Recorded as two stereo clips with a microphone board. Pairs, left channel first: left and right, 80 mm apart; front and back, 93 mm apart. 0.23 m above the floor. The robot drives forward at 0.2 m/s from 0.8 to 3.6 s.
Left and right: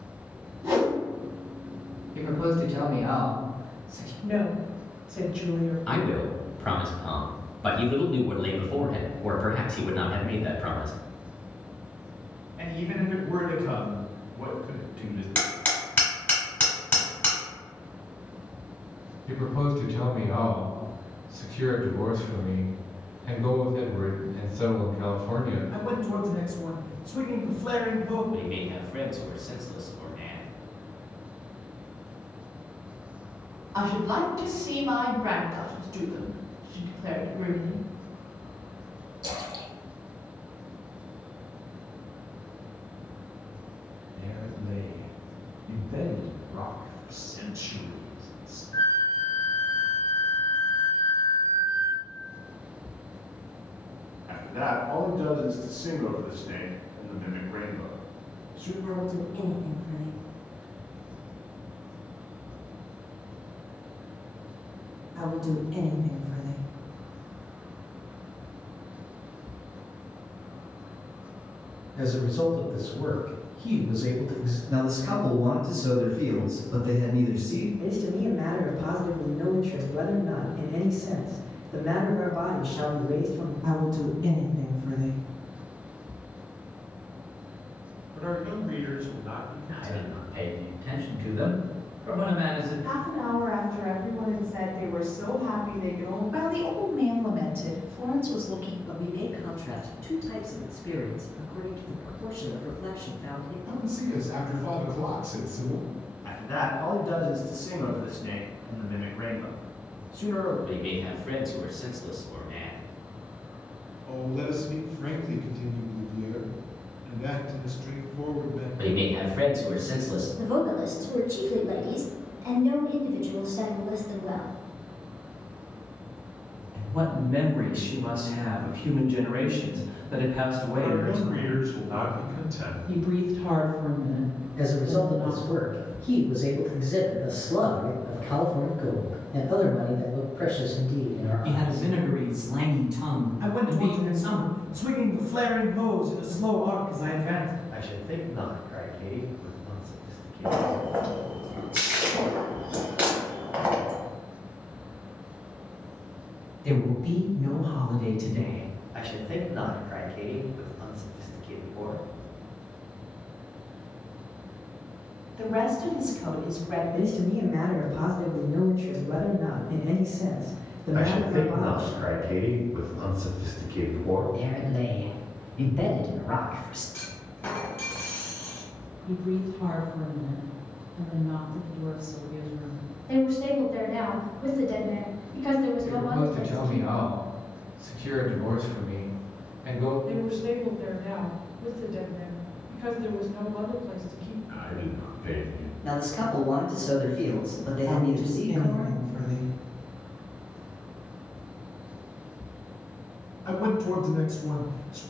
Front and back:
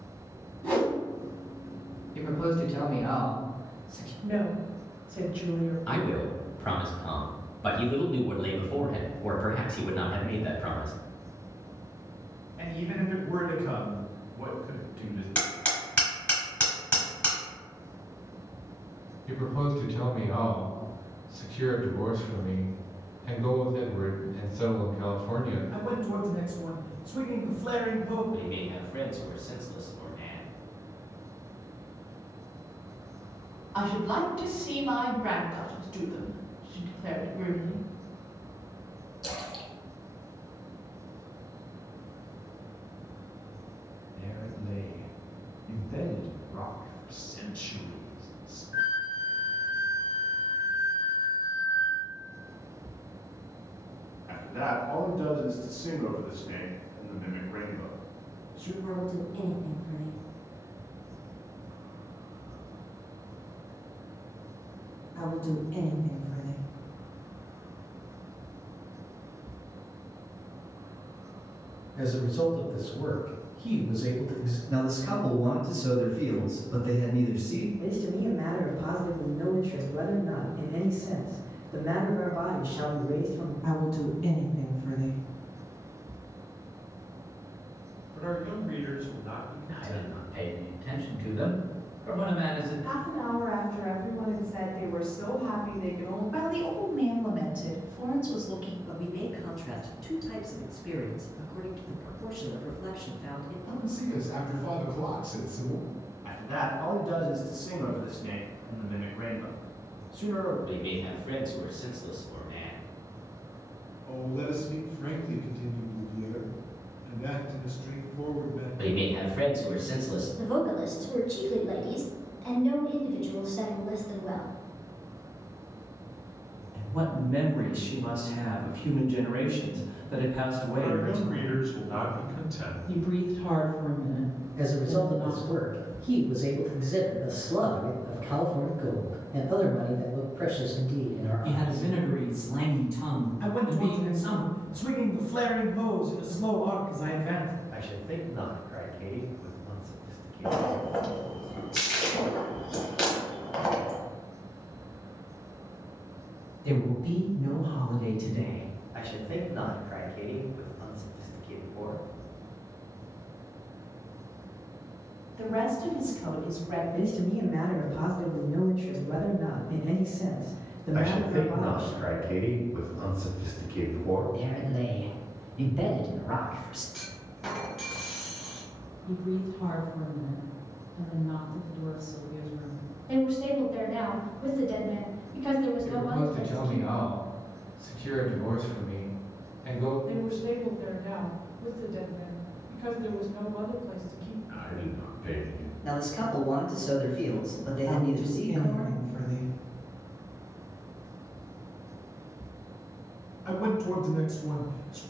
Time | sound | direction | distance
0.6 | a whoosh | 65° right | 1.2 m
2.1 | a man speaking | 60° right | 1.6 m
4.2 | a woman speaking | 140° right | 1.0 m
5.9 | a man speaking | 45° left | 1.0 m
12.6 | a man speaking | 140° right | 1.3 m
15.3 | hammering | 55° left | 1.2 m
19.3 | a man speaking | 70° left | 1.4 m
25.7 | a man speaking | 135° left | 1.1 m
28.3 | a man speaking | 15° right | 1.0 m
33.7 | a woman speaking | 110° right | 1.5 m
39.2 | a splash | 90° right | 0.8 m
44.2 | a man speaking | 70° right | 1.3 m
48.7 | a flute | 115° left | 0.7 m
54.3 | a man speaking | 135° right | 1.7 m
58.8 | a woman speaking | 55° left | 1.3 m
65.2 | a woman speaking | 10° right | 1.1 m
72.0 | a man speaking | 95° left | 1.6 m
74.7 | a man speaking | 125° right | 2.0 m
77.8 | a man speaking | 175° right | 1.5 m
83.6 | a woman speaking | 95° right | 1.9 m
88.1 | a man speaking | 135° right | 1.1 m
89.7 | a man speaking | 115° right | 1.7 m
92.8 | a woman speaking | 75° right | 1.9 m
96.3 | a woman speaking | 115° right | 1.6 m
98.8 | a man speaking | 85° left | 1.7 m
103.7 | a man speaking | 115° right | 1.7 m
106.2 | a man speaking | 100° left | 1.4 m
110.7 | a man speaking | straight behind | 1.5 m
114.1 | a man speaking | 15° left | 1.0 m
118.8 | a man speaking | 120° right | 2.0 m
120.4 | a woman speaking | 80° right | 1.7 m
126.7 | a man speaking | 135° right | 1.8 m
130.7 | a man speaking | 95° right | 1.5 m
132.9 | a woman speaking | 35° right | 1.4 m
134.6 | a man speaking | 145° left | 1.6 m
141.4 | a man speaking | 160° right | 1.9 m
143.4 | a man speaking | 70° right | 1.5 m
147.7 | a man speaking | 95° left | 1.7 m
150.4 | a splash | 80° right | 1.1 m
156.6 | a woman speaking | 170° left | 1.5 m
158.9 | a man speaking | 160° right | 1.0 m
165.4 | a woman speaking | 160° right | 1.4 m
166.9 | a man speaking | 115° right | 1.4 m
170.9 | a man speaking | 120° right | 2.0 m
174.3 | a man speaking | 115° left | 1.0 m
176.9 | a clunk | 95° left | 0.6 m
179.1 | a woman speaking | 155° right | 1.7 m
183.1 | a woman speaking | 140° left | 1.2 m
185.8 | a man speaking | 55° right | 1.4 m
190.1 | a woman speaking | 165° right | 1.3 m
194.5 | a man speaking | 80° left | 1.3 m
195.8 | a man speaking | 65° left | 0.9 m
197.9 | a woman speaking | 40° right | 1.1 m
203.4 | a man speaking | 95° left | 1.2 m